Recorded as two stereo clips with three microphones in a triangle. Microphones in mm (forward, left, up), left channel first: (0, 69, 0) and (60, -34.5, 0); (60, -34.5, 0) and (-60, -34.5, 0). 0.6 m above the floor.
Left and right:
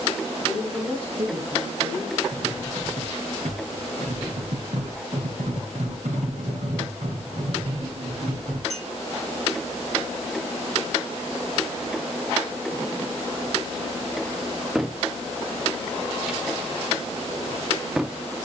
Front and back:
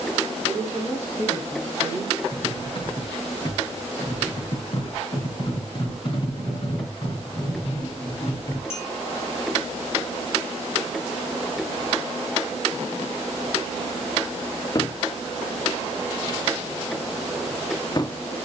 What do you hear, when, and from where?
0.5 s a woman speaking: 10° right, 4 m; by 2.2 s 5° right, 5 m
2.3 s cutlery clinking: 45° right, 4 m
8.7 s a clink: 35° right, 5.5 m
14.8 s a cupboard door: 20° left, 0.6 m